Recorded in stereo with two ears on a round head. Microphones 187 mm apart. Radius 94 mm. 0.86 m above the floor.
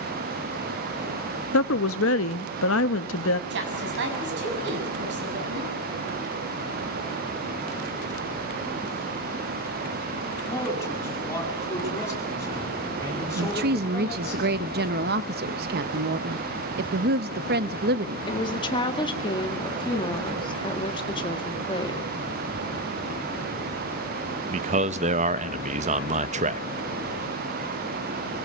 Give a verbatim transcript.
Pepper was ready, but I went to bed. Just as life is to be, Percy Whitman. The treason reaches the grade of general officers, Captain Morgan. It behooves the Friends of Liberty. It was the childish game of funerals at which the children played. Because there are enemies on my track.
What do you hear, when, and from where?
1.5 s a woman speaking: 70° left (ahead or behind), 0.7 m
3.5 s a woman speaking: 60° right (ahead or behind), 7 m
10.5 s a man speaking: 15° left (ahead or behind), 8.5 m
13.4 s a woman speaking: 50° right (ahead or behind), 0.8 m
18.3 s a woman speaking: 25° left (ahead or behind), 1.6 m
24.5 s a man speaking: 35° right (ahead or behind), 0.6 m